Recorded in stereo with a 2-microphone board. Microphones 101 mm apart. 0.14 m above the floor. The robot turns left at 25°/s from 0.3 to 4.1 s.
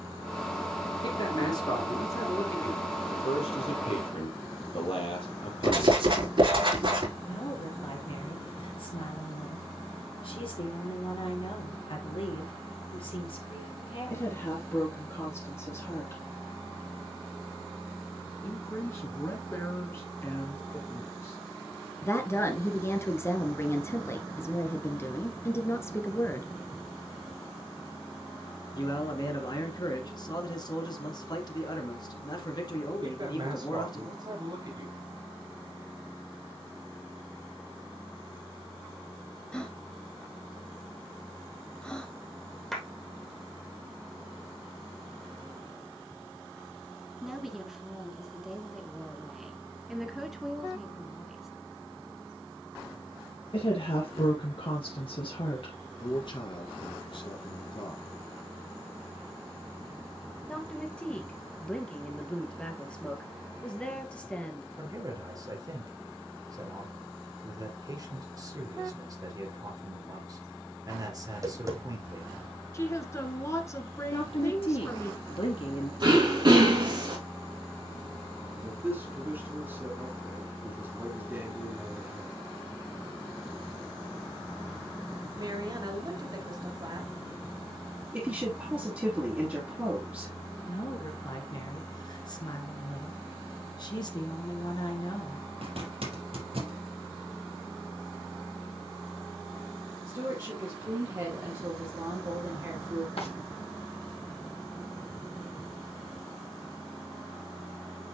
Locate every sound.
1.0 s a man speaking: 65° left, 3 m; by 2.8 s 20° left, 3 m
3.1 s a man speaking: 70° left (ahead or behind), 3 m; by 6.1 s 60° left (ahead or behind), 3 m
5.6 s writing: 55° right (ahead or behind), 6 m
7.3 s a woman speaking: 60° left (ahead or behind), 3.5 m
14.1 s a woman speaking: 30° left (ahead or behind), 3 m
18.4 s a man speaking: 25° left (ahead or behind), 1.2 m
22.0 s a woman speaking: 25° left (ahead or behind), 1.6 m
28.8 s a man speaking: 45° left (ahead or behind), 2 m
33.0 s a man speaking: 45° right (ahead or behind), 5.5 m
39.5 s a gasp: 10° left (ahead or behind), 1.7 m
42.7 s a clap: centre (ahead or behind), 3 m
47.2 s a woman speaking: 5° right (ahead or behind), 1.8 m
53.5 s a woman speaking: 55° left (ahead or behind), 2 m
55.9 s a man speaking: 50° left (ahead or behind), 1.9 m
60.5 s a woman speaking: 10° left (ahead or behind), 2.5 m
64.8 s a man speaking: 40° right (ahead or behind), 3.5 m
71.2 s tapping: 35° right (ahead or behind), 4.5 m
72.7 s a woman speaking: 30° left (ahead or behind), 1.5 m
74.1 s a woman speaking: 60° left (ahead or behind), 2.5 m
76.0 s throat clearing: 45° right (ahead or behind), 3 m
78.6 s a man speaking: 20° right (ahead or behind), 2.0 m
85.3 s a woman speaking: 45° right (ahead or behind), 2.5 m
88.1 s a woman speaking: 20° right (ahead or behind), 3 m
90.7 s a woman speaking: 45° left (ahead or behind), 1.9 m
95.6 s a zipper: 65° right (ahead or behind), 5 m
100.1 s a woman speaking: 35° right (ahead or behind), 3.5 m
103.2 s a drawer: 70° left (ahead or behind), 2 m